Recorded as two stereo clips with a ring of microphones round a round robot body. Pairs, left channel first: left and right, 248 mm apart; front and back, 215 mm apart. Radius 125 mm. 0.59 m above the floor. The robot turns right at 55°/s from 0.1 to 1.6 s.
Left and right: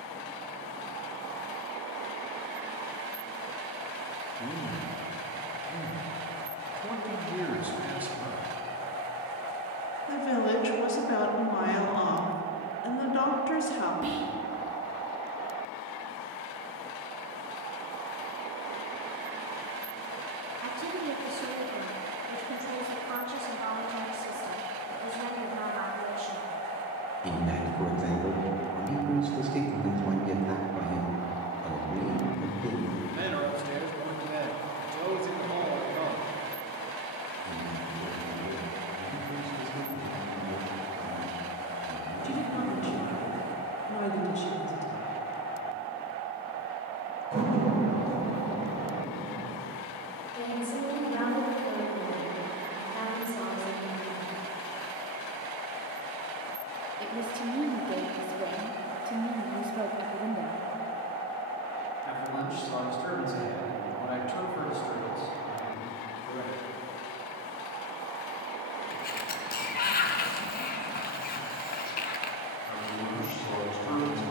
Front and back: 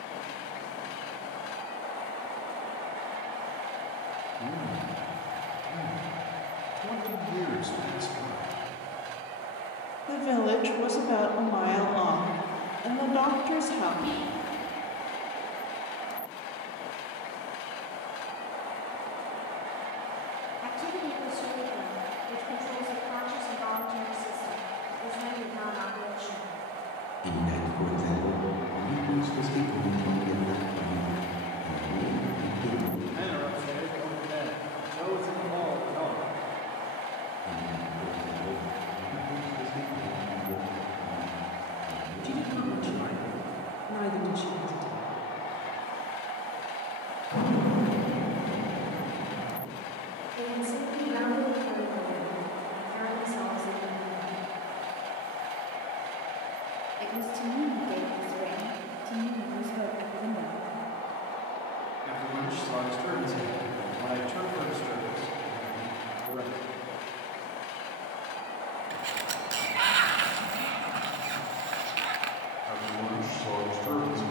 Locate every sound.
4.4 s a man speaking: 20° right, 1.0 m
10.1 s a woman speaking: 60° left, 1.1 m
14.0 s whispering: 110° right, 1.3 m
20.6 s a woman speaking: 90° right, 0.8 m
27.2 s a man speaking: 5° right, 2.0 m
33.1 s a man speaking: 105° right, 1.0 m
37.4 s a man speaking: 95° right, 1.9 m
42.2 s a woman speaking: 30° left, 1.8 m
47.3 s a door slam: 25° right, 1.8 m
50.4 s a woman speaking: 160° left, 3 m
57.0 s a woman speaking: 150° right, 0.7 m
62.0 s a man speaking: 120° left, 3.5 m
68.9 s a sliding door: 145° left, 0.5 m
72.7 s a man speaking: 75° left, 2 m